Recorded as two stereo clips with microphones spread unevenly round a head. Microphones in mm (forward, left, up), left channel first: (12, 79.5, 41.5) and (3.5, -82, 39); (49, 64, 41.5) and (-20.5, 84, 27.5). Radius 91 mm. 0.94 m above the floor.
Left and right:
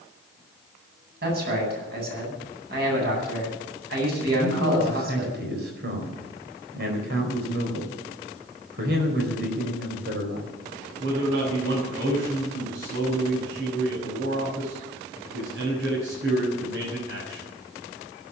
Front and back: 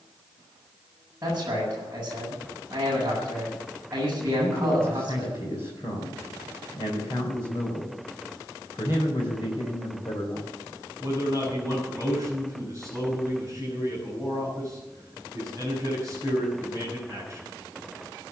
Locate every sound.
1.2 s a man speaking: 125° right, 9.5 m
4.3 s a man speaking: 65° right, 4 m
11.0 s a man speaking: 95° right, 7.5 m